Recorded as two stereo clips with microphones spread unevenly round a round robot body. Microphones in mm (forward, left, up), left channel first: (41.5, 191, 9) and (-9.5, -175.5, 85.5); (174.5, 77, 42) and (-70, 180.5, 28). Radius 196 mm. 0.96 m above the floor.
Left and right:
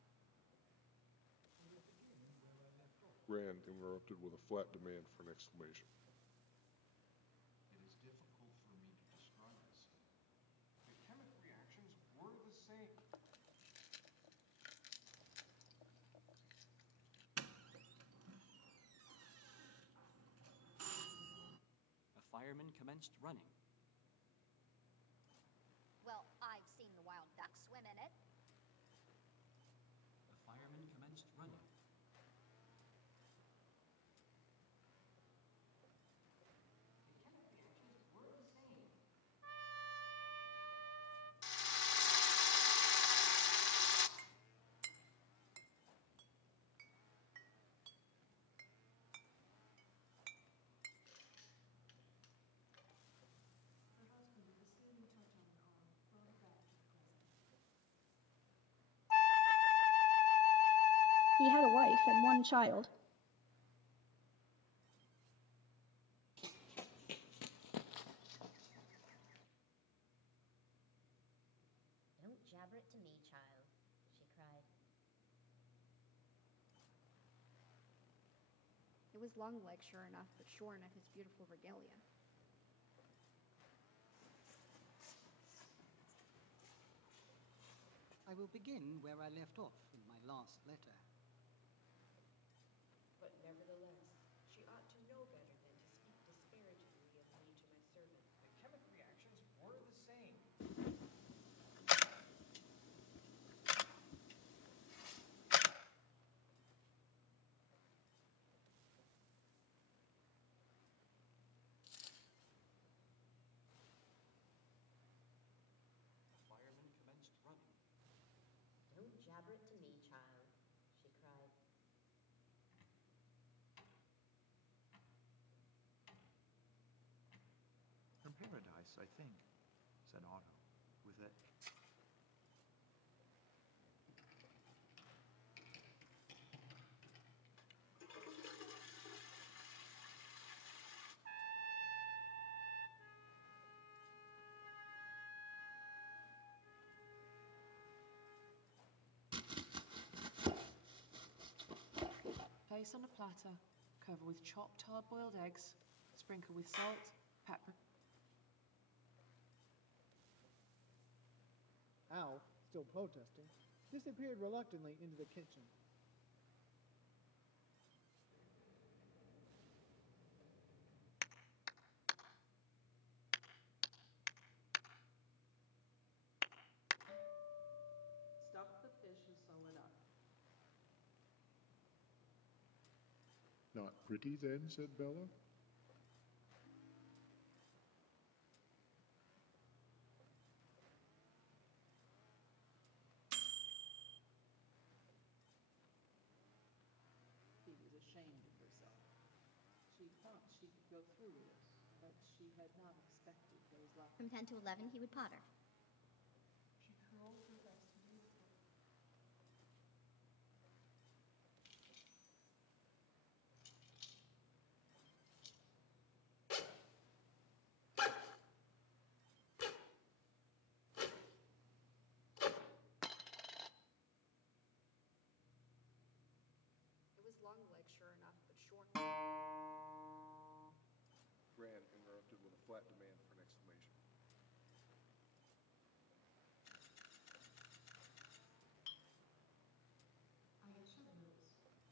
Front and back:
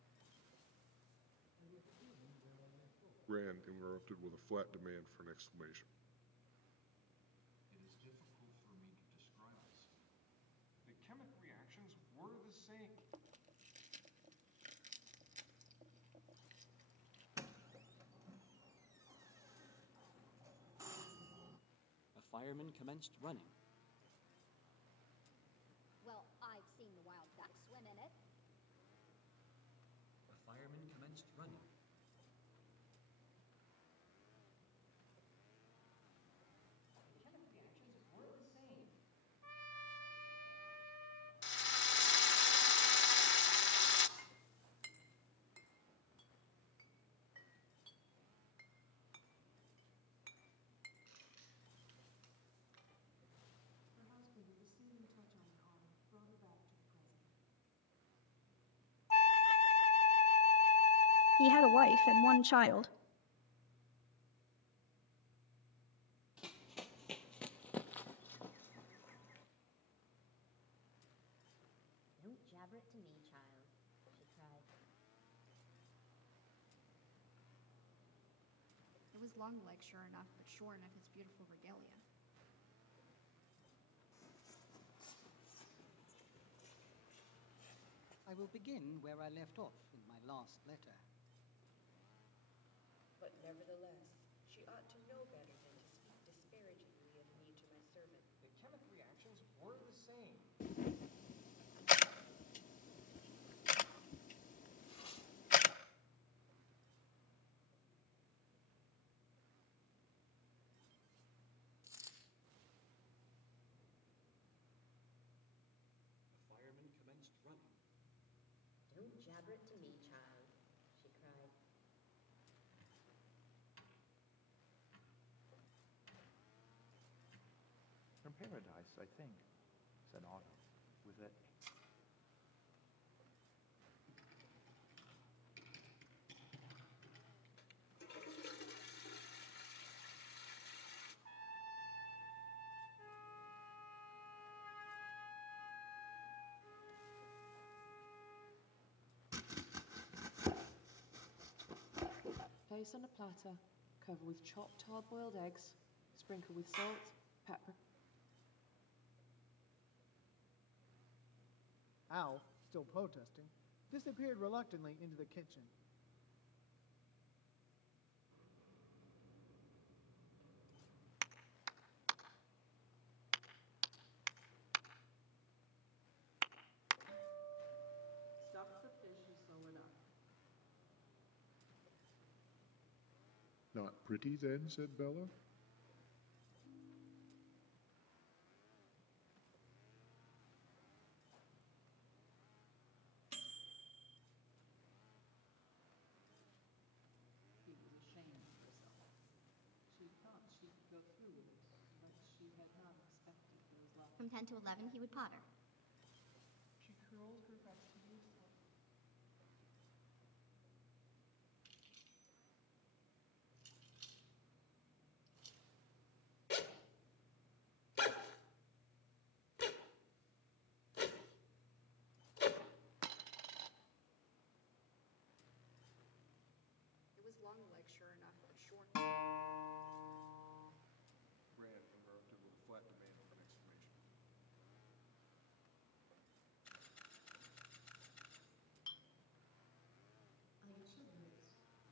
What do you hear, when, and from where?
1.6 s a man speaking: 140° right, 3 m
3.3 s a man speaking: 145° left, 0.7 m
7.7 s a man speaking: 155° left, 7 m
10.9 s a man speaking: 70° left, 6.5 m
13.0 s chewing: 95° left, 1.5 m
17.4 s a doorbell: 140° right, 0.7 m
22.1 s a man speaking: 50° left, 0.8 m
26.0 s a woman speaking: 95° right, 0.8 m
30.3 s a man speaking: 25° left, 4 m
37.1 s a man speaking: 40° left, 7.5 m
39.4 s a trumpet: 155° right, 1.2 m
41.4 s a drill: 25° left, 1.9 m
44.2 s a clink: 145° right, 1.1 m
51.0 s crushing: 140° left, 6.5 m
54.0 s a woman speaking: 85° left, 10 m
59.1 s a flute: 45° left, 0.5 m
61.4 s a woman speaking: 15° right, 0.5 m
66.4 s running footsteps: 115° right, 1.0 m; by 69.5 s 55° left, 2.5 m
72.2 s a woman speaking: 115° right, 1.2 m
79.1 s a woman speaking: 170° left, 0.9 m
84.1 s footsteps: 55° left, 4 m; by 88.2 s 35° left, 6 m
88.3 s a man speaking: 45° right, 0.5 m
93.2 s a woman speaking: 40° left, 5.5 m
98.4 s a man speaking: 85° left, 6.5 m
100.6 s a camera shutter: 20° left, 0.6 m
104.9 s tearing paper: 45° left, 4 m
111.8 s a dropped coin: 75° left, 4 m
116.3 s a man speaking: 105° left, 4.5 m
118.9 s a woman speaking: 30° left, 3.5 m
122.7 s a cupboard door: 120° left, 4 m
128.2 s a man speaking: 105° right, 0.9 m
131.6 s a thud: 165° right, 2 m
134.1 s typing on a keyboard: 115° left, 9.5 m
137.6 s a toilet flushing: 30° left, 2.5 m
141.2 s a trumpet: 145° right, 1.7 m
143.0 s a flute: 60° left, 5 m
149.3 s chopping: 130° right, 0.5 m
152.7 s a woman speaking: 90° right, 0.8 m
156.7 s a clap: 145° left, 4 m
162.1 s a man speaking: 20° right, 0.5 m
168.3 s a sliding door: 150° left, 3.5 m
171.2 s a clap: 150° left, 1.0 m
177.1 s a guitar: 105° left, 8 m
178.4 s a woman speaking: 130° left, 3 m
183.7 s a man speaking: 25° left, 0.8 m
186.6 s a ringtone: 30° left, 6 m
193.3 s a microwave: 140° right, 0.6 m
197.7 s a woman speaking: 170° right, 3 m
204.2 s a woman speaking: 140° left, 1.6 m
206.8 s a woman speaking: 70° left, 7 m
211.7 s keys jangling: 125° left, 3.5 m
216.5 s a zipper: 30° left, 2.5 m
223.0 s a dropped coin: straight behind, 0.7 m
227.2 s a woman speaking: 30° left, 3 m
228.9 s a guitar: 10° right, 1.2 m
231.6 s a man speaking: 170° left, 2.0 m
236.7 s a camera shutter: 65° left, 5.5 m
238.9 s a clink: 55° left, 1.1 m
240.6 s a woman speaking: 30° left, 9.5 m